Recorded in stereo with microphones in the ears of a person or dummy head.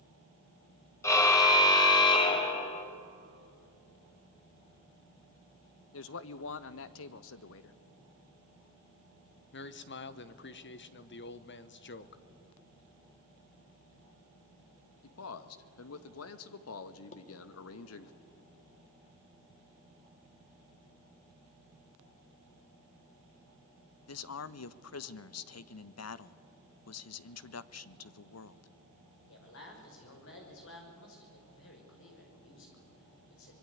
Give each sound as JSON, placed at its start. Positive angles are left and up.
{"t": 1.0, "sound": "a car horn", "side_deg": 15, "distance_m": 2.5}
{"t": 5.9, "sound": "a man speaking", "side_deg": 70, "distance_m": 1.1}
{"t": 9.5, "sound": "a man speaking", "side_deg": 50, "distance_m": 1.1}
{"t": 15.0, "sound": "a man speaking", "side_deg": 80, "distance_m": 1.2}
{"t": 17.1, "sound": "dishes clattering", "side_deg": 40, "distance_m": 1.6}
{"t": 24.1, "sound": "a man speaking", "side_deg": 75, "distance_m": 1.0}
{"t": 29.3, "sound": "a man speaking", "side_deg": 70, "distance_m": 5.5}